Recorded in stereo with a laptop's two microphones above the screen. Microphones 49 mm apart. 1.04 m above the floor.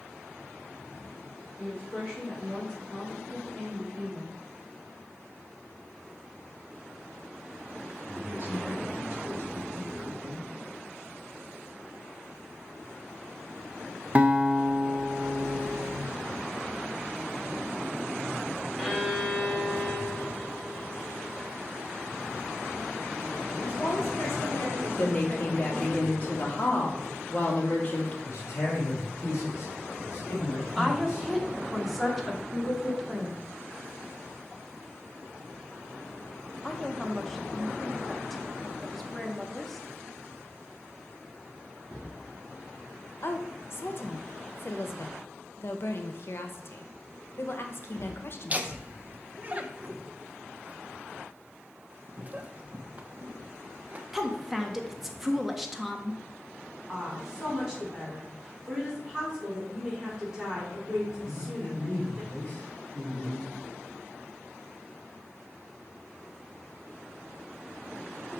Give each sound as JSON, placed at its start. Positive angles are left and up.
{"t": 1.6, "sound": "a woman speaking", "side_deg": 20, "distance_m": 3.5}
{"t": 8.1, "sound": "a man speaking", "side_deg": -45, "distance_m": 3.0}
{"t": 14.2, "sound": "a guitar", "side_deg": -25, "distance_m": 1.0}
{"t": 18.8, "sound": "a violin", "side_deg": 0, "distance_m": 1.8}
{"t": 23.6, "sound": "a woman speaking", "side_deg": 50, "distance_m": 2.5}
{"t": 25.0, "sound": "a woman speaking", "side_deg": 35, "distance_m": 2.5}
{"t": 28.2, "sound": "a man speaking", "side_deg": 65, "distance_m": 2.0}
{"t": 30.8, "sound": "a woman speaking", "side_deg": 0, "distance_m": 1.8}
{"t": 36.6, "sound": "a woman speaking", "side_deg": 5, "distance_m": 1.4}
{"t": 43.2, "sound": "a woman speaking", "side_deg": 55, "distance_m": 0.8}
{"t": 48.5, "sound": "laughter", "side_deg": -30, "distance_m": 0.9}
{"t": 54.1, "sound": "a woman speaking", "side_deg": -5, "distance_m": 1.3}
{"t": 56.9, "sound": "a woman speaking", "side_deg": -15, "distance_m": 4.0}
{"t": 61.2, "sound": "a man speaking", "side_deg": 25, "distance_m": 3.5}